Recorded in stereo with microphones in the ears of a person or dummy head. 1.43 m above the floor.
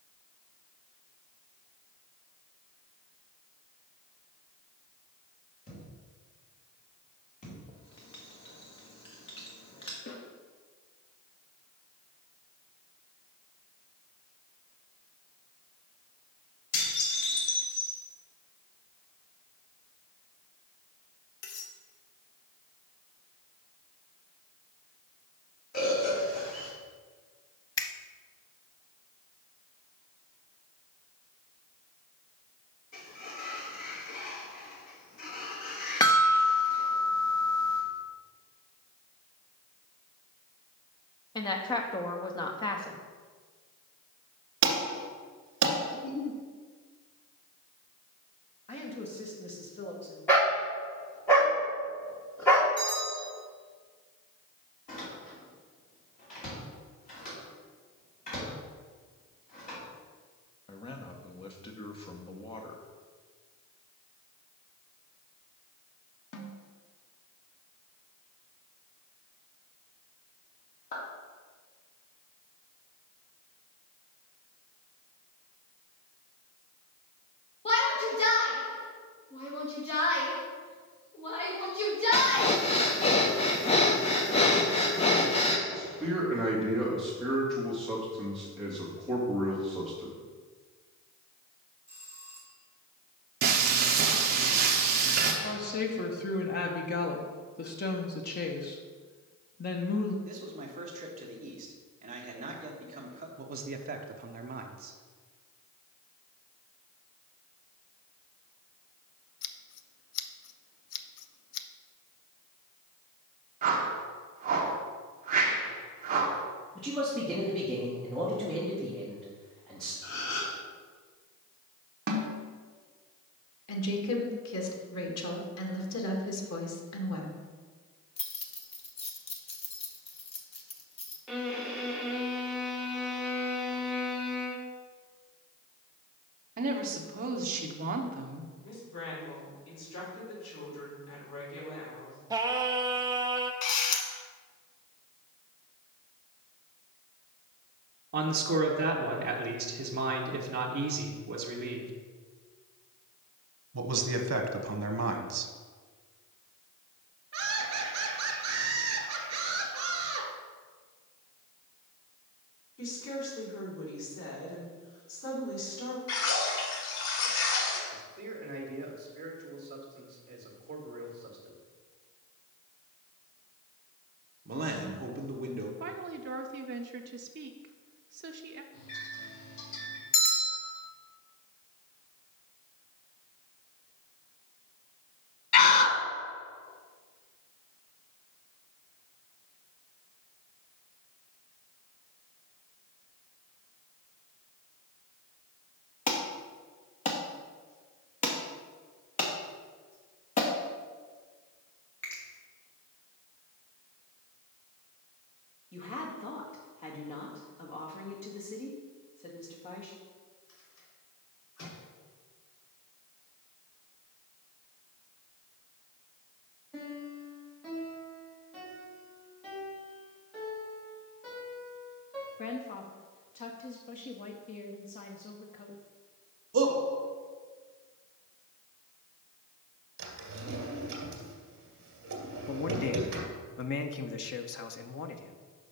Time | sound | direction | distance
5.7 | a thud | 40° left (ahead or behind) | 2.0 m
7.7 | writing | 30° left (ahead or behind) | 1.2 m
10.1 | a snare drum | 60° left (ahead or behind) | 3 m
16.7 | dishes clattering | 75° left (ahead or behind) | 3 m
21.4 | cutlery clinking | 65° left (ahead or behind) | 1.4 m
25.7 | a bird | 50° left (ahead or behind) | 3 m
27.8 | a finger snap | 20° left (ahead or behind) | 0.6 m
32.9 | a sliding door | 45° left (ahead or behind) | 1.3 m
36.0 | a chime | 20° left (ahead or behind) | 1.0 m
41.4 | a woman speaking | 25° left (ahead or behind) | 0.8 m
44.6 | an alarm | 80° right | 1.7 m
45.9 | a giggle | 60° left (ahead or behind) | 1.3 m
48.7 | a woman speaking | 35° left (ahead or behind) | 1.4 m
50.3 | a dog barking | 10° left (ahead or behind) | 1.5 m
52.8 | a bell | 5° left (ahead or behind) | 1.2 m
54.9 | a door slam | 45° left (ahead or behind) | 3 m
60.7 | a man speaking | 30° left (ahead or behind) | 0.9 m
66.3 | a snare drum | 70° left (ahead or behind) | 1.1 m
70.9 | a clap | 45° left (ahead or behind) | 2.5 m
77.7 | a shout | 35° left (ahead or behind) | 1.8 m
82.1 | breathing | 35° left (ahead or behind) | 0.7 m
85.7 | a man speaking | centre (ahead or behind) | 2.5 m
91.9 | a bell | 35° left (ahead or behind) | 3.5 m
93.4 | frying | 50° right (ahead or behind) | 0.8 m
95.4 | a woman speaking | 55° left (ahead or behind) | 1.0 m
100.2 | a man speaking | 35° right (ahead or behind) | 1.2 m
103.4 | a man speaking | 45° right (ahead or behind) | 0.7 m
109.4 | scissors | 65° left (ahead or behind) | 0.6 m
113.6 | a whoosh | 40° right (ahead or behind) | 1.2 m
116.8 | a man speaking | centre (ahead or behind) | 1.6 m
120.0 | a gasp | 85° left | 1.9 m
122.1 | a snare drum | 50° right (ahead or behind) | 1.1 m
123.7 | a woman speaking | 85° left | 1.8 m
128.2 | keys jangling | 30° left (ahead or behind) | 0.5 m
131.3 | a violin | centre (ahead or behind) | 0.8 m
136.6 | a woman speaking | 45° right (ahead or behind) | 0.9 m
138.6 | a woman speaking | 85° left | 3.5 m
142.3 | singing | 15° right (ahead or behind) | 0.5 m
143.6 | a camera shutter | 40° left (ahead or behind) | 1.1 m
148.1 | a man speaking | 50° right (ahead or behind) | 1.1 m
153.7 | a man speaking | 80° right | 1.1 m
157.3 | laughter | 85° right | 1.7 m
162.8 | a woman speaking | 80° left | 3 m
166.1 | a splash | 65° left (ahead or behind) | 1.8 m
167.9 | a man speaking | 45° right (ahead or behind) | 1.8 m
174.4 | a man speaking | 45° right (ahead or behind) | 1.3 m
175.8 | a woman speaking | 55° right (ahead or behind) | 0.7 m
178.7 | a microwave | 75° left (ahead or behind) | 3 m
180.1 | a bell | 50° left (ahead or behind) | 1.6 m
185.5 | a scream | 45° left (ahead or behind) | 1.2 m
196.1 | an alarm | 45° left (ahead or behind) | 1.1 m
202.0 | a finger snap | 15° left (ahead or behind) | 1.2 m
205.7 | a woman speaking | 35° left (ahead or behind) | 1.7 m
210.5 | a rattle | 70° left (ahead or behind) | 3.5 m
216.7 | a piano | 5° left (ahead or behind) | 2.5 m
222.4 | a woman speaking | 40° left (ahead or behind) | 0.7 m
226.5 | a shout | 70° right (ahead or behind) | 1.5 m
230.0 | a drawer | 60° right (ahead or behind) | 2 m
232.5 | a man speaking | 55° left (ahead or behind) | 0.6 m